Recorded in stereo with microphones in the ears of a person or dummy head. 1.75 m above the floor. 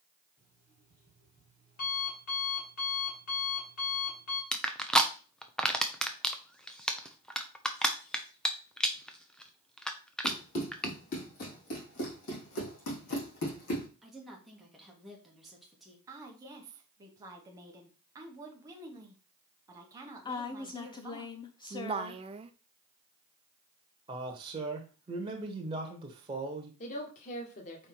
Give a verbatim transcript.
replied the maiden. I would willingly, but I cannot leave I was not to blame, sir. Liar. Ah, uh, sir, remember ye not of the fall? They don't care for their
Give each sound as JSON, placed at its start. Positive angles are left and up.
{"t": 0.4, "sound": "an alarm clock", "side_deg": 50, "distance_m": 3.5}
{"t": 4.5, "sound": "crushing", "side_deg": 5, "distance_m": 0.8}
{"t": 10.2, "sound": "running footsteps", "side_deg": 35, "distance_m": 3.0}
{"t": 14.0, "sound": "a woman speaking", "side_deg": 0, "distance_m": 1.5}
{"t": 16.1, "sound": "a woman speaking", "side_deg": -15, "distance_m": 1.1}
{"t": 20.2, "sound": "a woman speaking", "side_deg": 25, "distance_m": 0.9}
{"t": 21.7, "sound": "a woman speaking", "side_deg": -30, "distance_m": 0.5}
{"t": 24.1, "sound": "a man speaking", "side_deg": -25, "distance_m": 1.1}
{"t": 26.8, "sound": "a woman speaking", "side_deg": 40, "distance_m": 1.6}